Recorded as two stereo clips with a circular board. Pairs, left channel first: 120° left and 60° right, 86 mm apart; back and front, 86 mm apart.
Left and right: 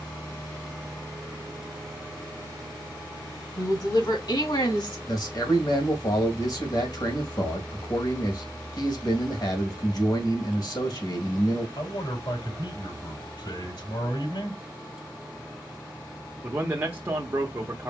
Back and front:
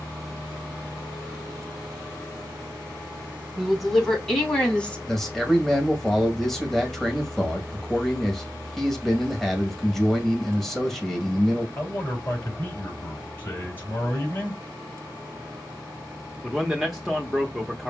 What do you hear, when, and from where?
3.6 s a woman speaking: 85° left, 2.5 m; by 5.0 s 105° left, 2.5 m
5.1 s a man speaking: 95° left, 1.8 m
11.8 s a man speaking: 115° left, 3.5 m
16.4 s a man speaking: 85° right, 0.9 m